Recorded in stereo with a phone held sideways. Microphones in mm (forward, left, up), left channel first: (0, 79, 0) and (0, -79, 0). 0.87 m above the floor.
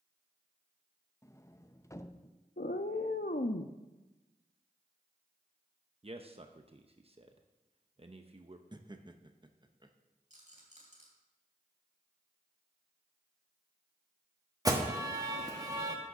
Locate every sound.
1.2 s a sliding door: 20° left (ahead or behind), 0.5 m
2.6 s a cat meowing: 70° left (ahead or behind), 0.6 m
6.0 s a man speaking: 40° right (ahead or behind), 0.7 m
8.7 s laughter: 30° right (ahead or behind), 0.8 m
10.3 s a rattle: 50° right (ahead or behind), 3.5 m
14.7 s an alarm: 25° right (ahead or behind), 1.3 m